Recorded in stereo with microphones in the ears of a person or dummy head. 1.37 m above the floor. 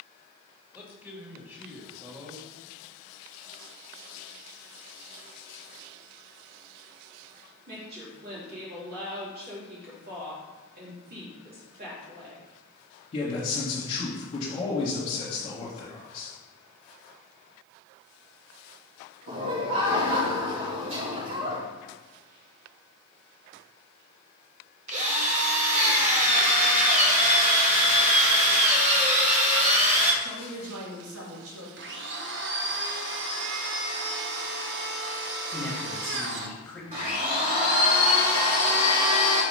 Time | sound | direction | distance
0.7 | a man speaking | 15° right (ahead or behind) | 2 m
7.7 | a woman speaking | 55° right (ahead or behind) | 3 m
13.1 | a man speaking | 35° left (ahead or behind) | 1.8 m
19.3 | laughter | 70° right (ahead or behind) | 3 m
24.9 | a drill | 40° right (ahead or behind) | 1.2 m
30.2 | a woman speaking | 80° right | 2 m
31.8 | a blender | 50° right (ahead or behind) | 0.7 m
35.5 | a man speaking | 5° left (ahead or behind) | 2.5 m
36.9 | a blender | 40° right (ahead or behind) | 2.5 m